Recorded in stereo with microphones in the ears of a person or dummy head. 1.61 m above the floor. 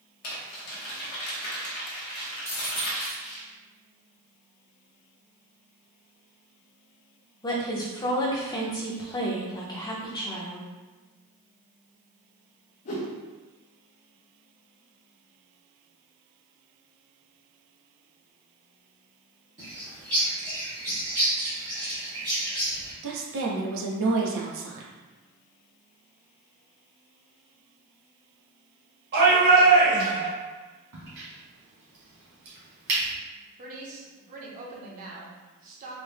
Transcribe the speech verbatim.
Let his frolic fancy play like a happy child. Just then there was a noise outside. I'm ready! Bernice, Bernie, openly now. Stop.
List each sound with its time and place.
0.2 s crumpling: 45° left (ahead or behind), 1.0 m
2.5 s a dropped coin: centre (ahead or behind), 1.1 m
7.4 s a woman speaking: 25° left (ahead or behind), 0.7 m
12.8 s a whoosh: 40° left (ahead or behind), 0.7 m
19.6 s a bird: 20° right (ahead or behind), 1.4 m
23.0 s a woman speaking: 75° right (ahead or behind), 0.9 m
29.1 s a shout: 65° right (ahead or behind), 1.9 m
30.9 s a crack: 60° right (ahead or behind), 1.4 m
33.6 s a woman speaking: 50° right (ahead or behind), 1.0 m